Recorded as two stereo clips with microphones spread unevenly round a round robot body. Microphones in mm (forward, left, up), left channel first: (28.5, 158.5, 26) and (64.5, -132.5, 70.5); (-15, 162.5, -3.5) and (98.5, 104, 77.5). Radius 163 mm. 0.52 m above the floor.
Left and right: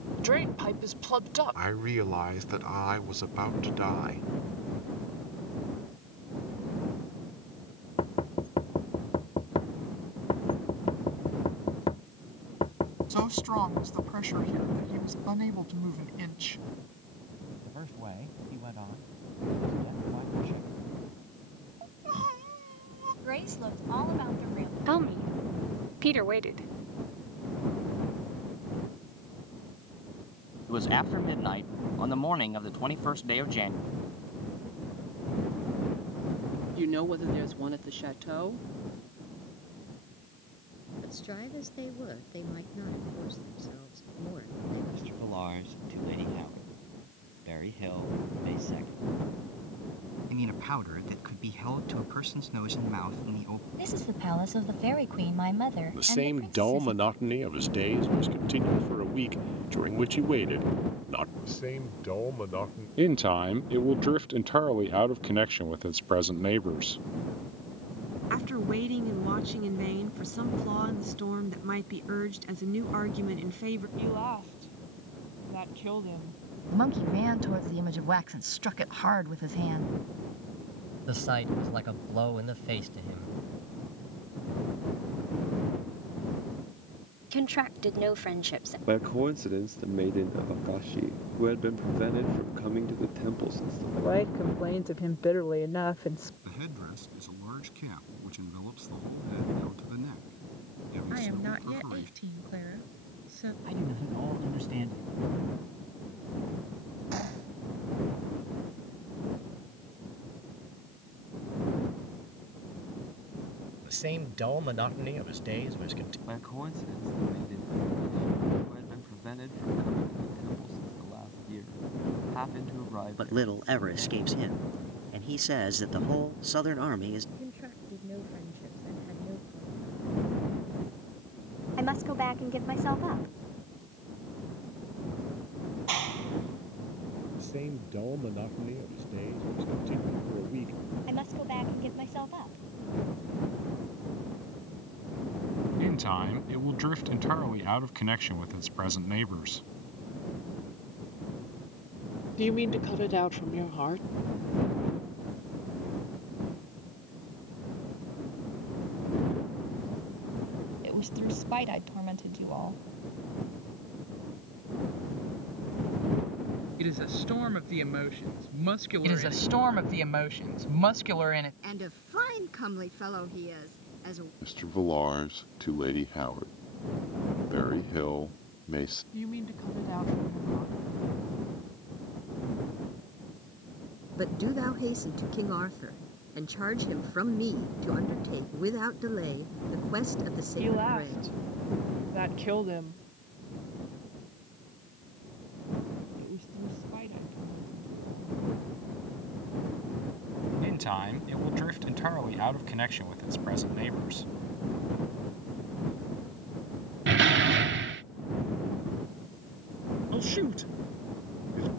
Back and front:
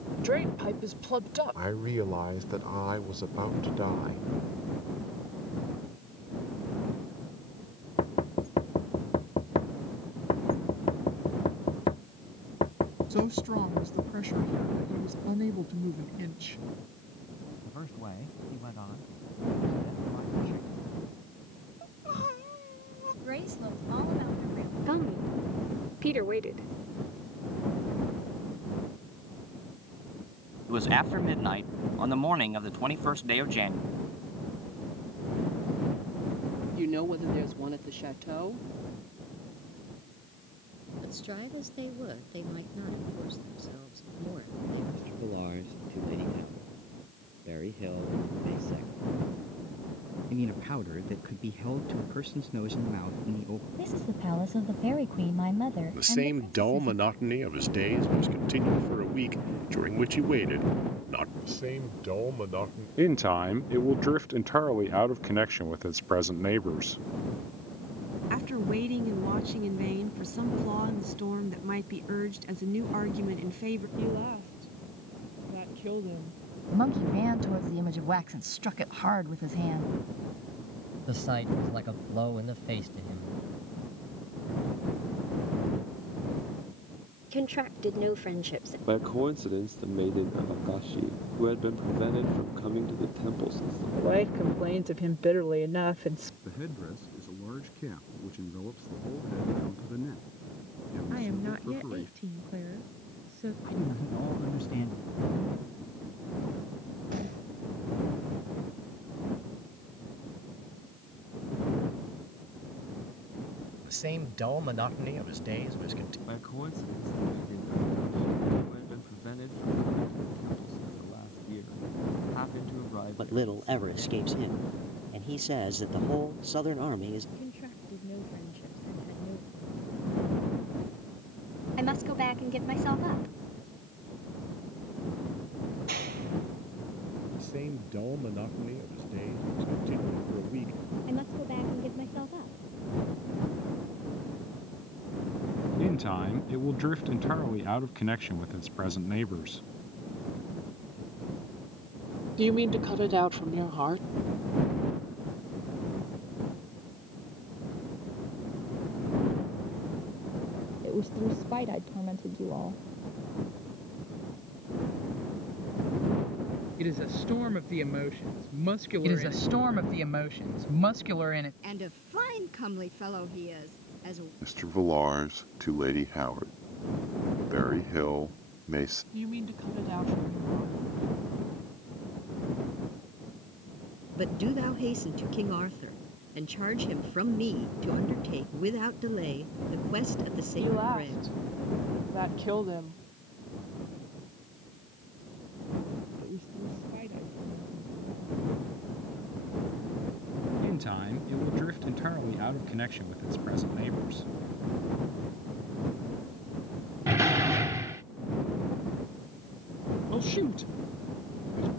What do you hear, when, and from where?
0.2 s a woman speaking: 80° right
1.6 s a man speaking: 115° right
8.0 s knocking: 165° left
13.1 s a woman speaking: 70° right
17.6 s a man speaking: 155° right
21.8 s crying: 150° right
23.2 s a woman speaking: 55° right
24.9 s a woman speaking: 85° right
30.7 s a man speaking: 20° left
36.8 s a woman speaking: 55° right
41.0 s a woman speaking: 20° left
44.9 s a man speaking: 65° right
50.3 s a man speaking: 80° right
53.8 s a woman speaking: 100° right
55.9 s a man speaking: 15° right
61.4 s a man speaking: 15° left
63.0 s a man speaking: 150° right
68.3 s a woman speaking: 30° right
74.0 s a woman speaking: 55° right
76.7 s a woman speaking: 40° right
81.1 s a man speaking: 55° right
87.3 s a woman speaking: 90° right
88.9 s a man speaking: 105° right
94.0 s a woman speaking: 20° left
96.5 s a man speaking: 115° right
101.1 s a woman speaking: 80° right
103.6 s a man speaking: 150° right
107.1 s a gunshot: 90° right
113.8 s a man speaking: 25° right
116.3 s a man speaking: 170° right
123.2 s a man speaking: 100° right
127.3 s a woman speaking: 165° right
131.8 s a woman speaking: 5° left
135.9 s a clap: 60° right
137.3 s a man speaking: 15° right
141.1 s a woman speaking: 90° right
145.8 s a man speaking: 120° right
152.4 s a woman speaking: 45° left
160.8 s a woman speaking: 100° right
166.8 s a woman speaking: 55° right
169.0 s a woman speaking: 65° right
171.6 s a woman speaking: 30° right
174.4 s a man speaking: 95° left
179.1 s a woman speaking: 15° left
184.2 s a woman speaking: 5° right
190.6 s a woman speaking: 130° right
196.2 s a woman speaking: 45° right
200.6 s a man speaking: 75° right
207.1 s a door slam: 130° right
210.1 s a man speaking: 150° right